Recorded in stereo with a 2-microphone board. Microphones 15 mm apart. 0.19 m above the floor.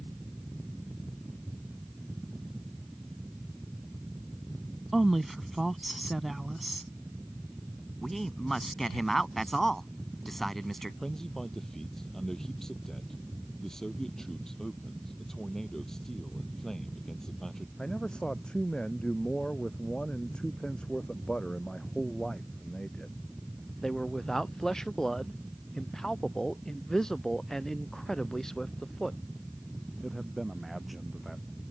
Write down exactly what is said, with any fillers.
Only for faults, said Alice. We must get him out, that's all, decided Mister Frenzied by defeat under heaps of debt, the Soviet troops opened a tornado of steel and flame against the battered... I never saw two men do more with one and two pence worth of butter in my whole life than they did. They were without flesh or blood, impalpable, invisible, and incredibly swift of foot. It had been imagined that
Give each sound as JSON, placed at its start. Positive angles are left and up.
{"t": 4.9, "sound": "a woman speaking", "side_deg": 0}
{"t": 8.0, "sound": "a man speaking", "side_deg": 20}
{"t": 11.0, "sound": "a man speaking", "side_deg": 35}
{"t": 17.8, "sound": "a man speaking", "side_deg": 75}
{"t": 23.8, "sound": "a man speaking", "side_deg": 40}
{"t": 30.0, "sound": "a man speaking", "side_deg": 0}